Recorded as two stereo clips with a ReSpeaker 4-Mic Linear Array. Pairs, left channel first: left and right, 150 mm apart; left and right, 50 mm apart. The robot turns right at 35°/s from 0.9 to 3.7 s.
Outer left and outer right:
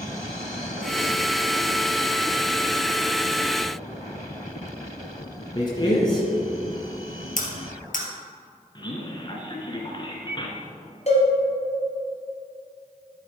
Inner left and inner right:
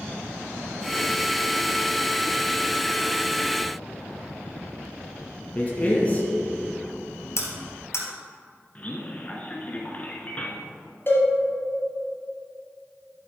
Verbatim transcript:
It is.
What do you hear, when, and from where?
5.5 s a man speaking: 30° left (ahead or behind), 1.8 m
7.4 s cutlery clinking: 60° left (ahead or behind), 1.9 m
8.8 s a man speaking: 30° left (ahead or behind), 1.8 m
11.1 s a cowbell: 45° left (ahead or behind), 2.5 m